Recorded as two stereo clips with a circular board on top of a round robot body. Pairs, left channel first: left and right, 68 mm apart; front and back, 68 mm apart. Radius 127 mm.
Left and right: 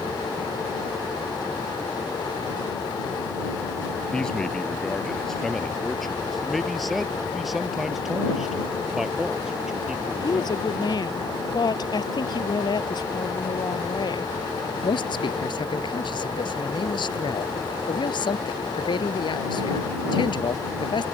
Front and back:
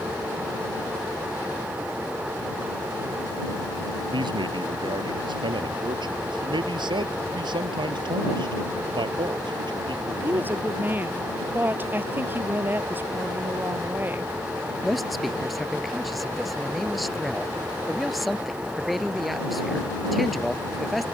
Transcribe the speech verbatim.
These may be regarded as feminine virtues, may be said to be sometimes termed platonic. He was a good man, but I think he went at this problem in the wrong way. Most speakers have been conscious of this in a nameless thrill, a real something pervading the atmosphere, tangible, but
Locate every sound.
4.1 s a man speaking: 170° left; by 10.6 s 170° right
10.2 s a woman speaking: 115° left
14.8 s a man speaking: 90° left